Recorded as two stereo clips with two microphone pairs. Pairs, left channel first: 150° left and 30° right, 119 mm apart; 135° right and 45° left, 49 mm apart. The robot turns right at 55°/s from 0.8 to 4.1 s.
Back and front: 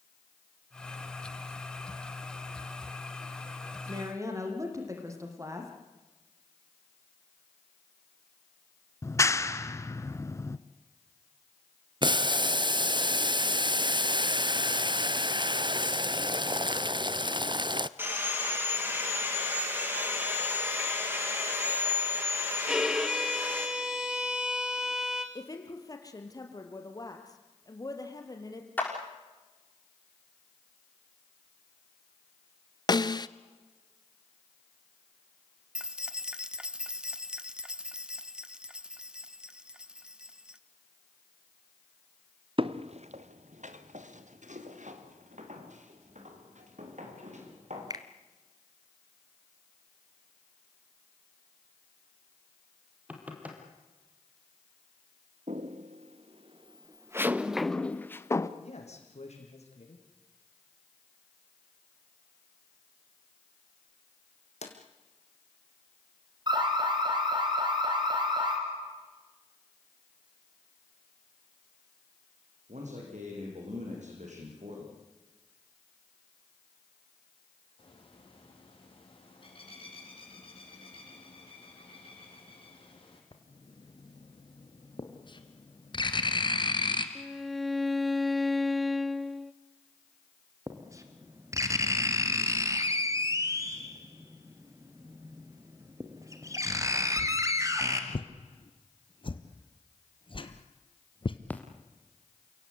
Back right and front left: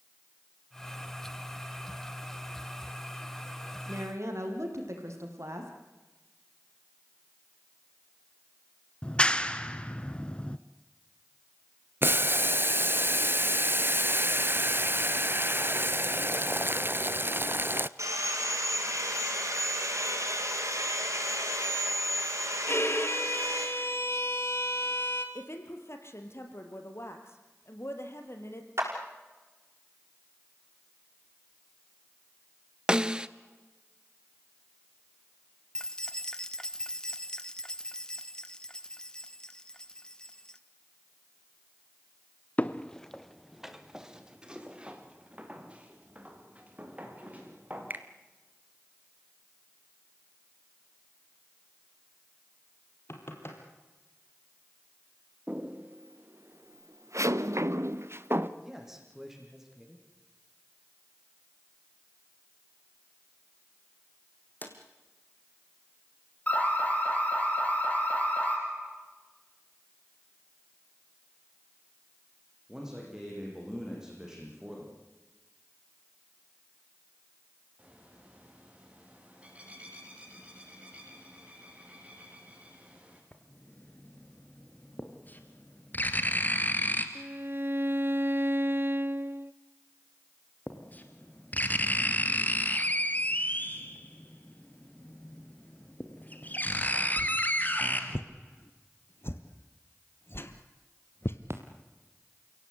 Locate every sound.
3.9 s a woman speaking: 20° left, 5 m; by 5.7 s 35° left, 5 m
9.0 s a clap: straight behind, 1.0 m
12.0 s boiling: 10° left, 0.5 m
18.0 s sawing: 40° left, 6 m
22.7 s a violin: 115° right, 2.5 m
25.4 s a woman speaking: 155° right, 3.5 m
28.8 s a clap: 75° left, 6 m
32.9 s a snare drum: 115° left, 0.6 m
35.8 s keys jangling: 105° right, 0.8 m
42.6 s footsteps: 75° right, 1.1 m; by 47.8 s 15° right, 6 m
47.9 s a finger snap: 15° left, 1.8 m
53.1 s knocking: 110° right, 3.5 m
55.5 s footsteps: 15° right, 1.5 m; by 58.5 s 85° left, 1.3 m
58.6 s a man speaking: 125° left, 5.5 m
64.6 s a drawer: 170° left, 3 m
66.5 s an alarm: 80° right, 5.5 m
72.7 s a man speaking: 35° right, 6.5 m
77.8 s a bird: 110° left, 5.5 m
83.3 s writing: 175° right, 2 m
87.2 s a violin: 65° left, 0.6 m
90.7 s writing: 90° right, 2.5 m
97.2 s a whoosh: 170° right, 1.5 m
101.5 s a splash: 75° left, 2.0 m